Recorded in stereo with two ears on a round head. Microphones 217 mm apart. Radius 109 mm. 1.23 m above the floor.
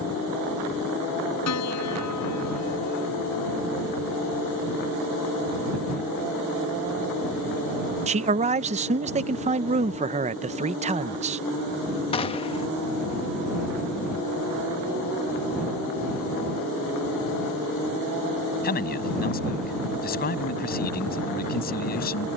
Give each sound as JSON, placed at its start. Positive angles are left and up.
{"t": 1.5, "sound": "a piano", "side_deg": 80}
{"t": 8.1, "sound": "a man speaking", "side_deg": -30}
{"t": 12.1, "sound": "a gunshot", "side_deg": 25}
{"t": 18.6, "sound": "a man speaking", "side_deg": 40}